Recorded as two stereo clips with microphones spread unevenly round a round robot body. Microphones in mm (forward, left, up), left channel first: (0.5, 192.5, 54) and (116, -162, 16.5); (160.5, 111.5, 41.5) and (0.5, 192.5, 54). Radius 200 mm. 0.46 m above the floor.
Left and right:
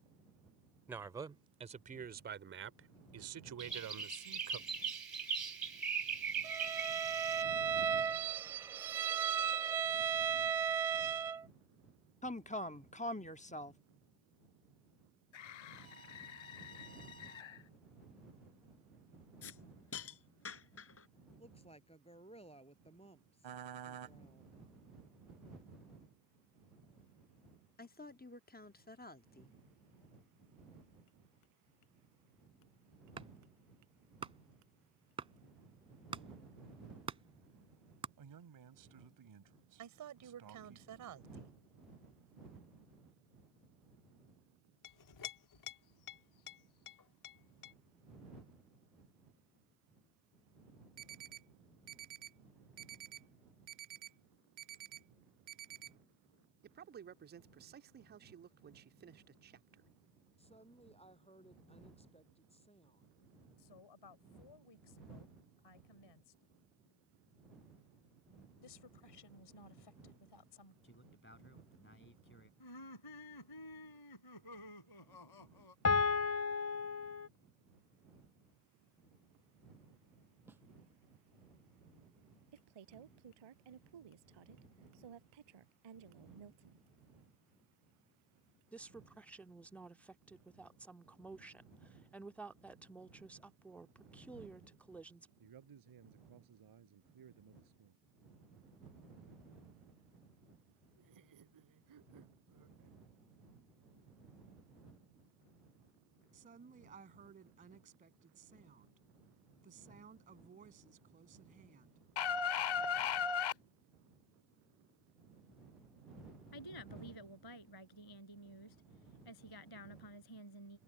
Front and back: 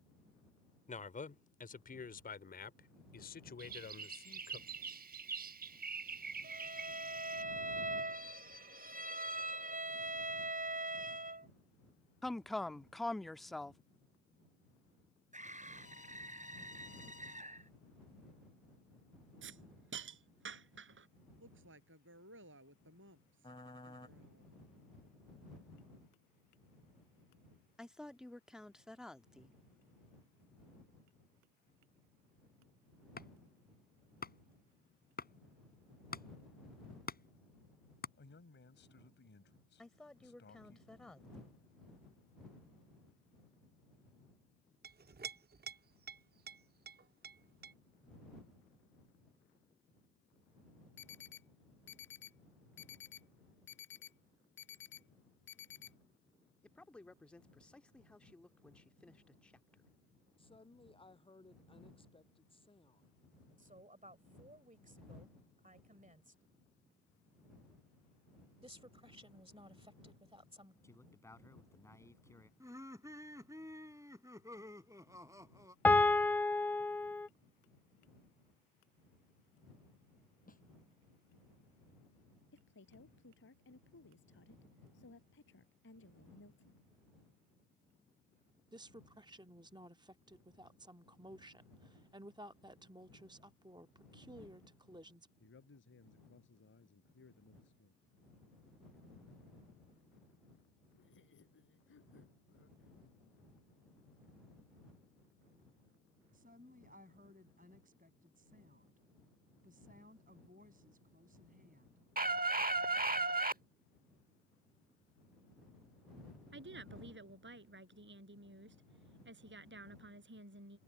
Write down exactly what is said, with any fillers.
Narva, as appears by the map, is situated on the sea coast. Come, come, calm yourself. Looks like a gorilla with the mumps. Uh... I thought you were Count Ferralti. A young man stood at the entrance. I thought you were Count Ferralti. Represents precisely how she looked when she finished a chapter. Suddenly I heard an unexpected sound. So about four weeks ago, I commenced. This repression was not effected without some... She looked about her with a naive curiosity. If Plato, Plutarch, and Apuleius taught it, so have Petrarch, Angelo, and Milton. This repression was not effected without some commotion, and without that tumultuous uproar peculiar to collisions. He rubbed his hands across his eyes and cleared them of the smoke. Suddenly I heard an unexpected sound, the sound of voices close at hand. I do not believe it will bite, Raggedy Andy mused, as he got down upon his hands and knees.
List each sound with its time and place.
0.9 s a man speaking: 10° left; by 4.6 s 55° right
3.6 s a bird: 155° right
6.4 s a violin: 155° right
12.2 s a woman speaking: 50° left
15.3 s a scream: 105° left
19.4 s a hiss: 165° left
21.4 s a woman speaking: 175° right
23.4 s typing on a keyboard: 100° right
27.8 s a woman speaking: 60° left
33.2 s chopping: 5° left
38.2 s a man speaking: 40° right
39.8 s a woman speaking: 115° right
44.8 s a clink: 140° left
51.0 s an alarm: 35° right
56.6 s a man speaking: 100° right
60.4 s a woman speaking: 35° left
63.6 s a woman speaking: 110° left
68.6 s a woman speaking: 95° left
70.8 s a man speaking: 50° left
72.6 s laughter: 80° left
75.8 s a piano: 55° left
80.5 s a snare drum: 15° left
82.5 s a woman speaking: 60° right
88.7 s a woman speaking: 160° right
95.4 s a man speaking: 40° right
101.0 s laughter: 35° right
106.3 s a woman speaking: 145° right
112.2 s a scream: 120° left
116.5 s a woman speaking: 145° left